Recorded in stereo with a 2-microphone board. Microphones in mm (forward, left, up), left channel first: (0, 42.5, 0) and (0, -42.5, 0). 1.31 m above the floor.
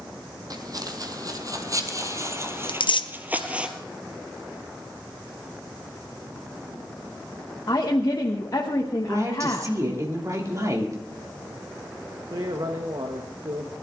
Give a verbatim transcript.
I am giving you everything I have. I have to see it in the right light. Clear running water. Good.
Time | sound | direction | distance
0.5 | footsteps | 50° right (ahead or behind) | 2 m
2.7 | tearing paper | 85° left | 0.7 m
7.7 | a woman speaking | 45° left (ahead or behind) | 1.3 m
9.1 | a woman speaking | 40° right (ahead or behind) | 3 m
12.3 | a man speaking | 65° right (ahead or behind) | 1.3 m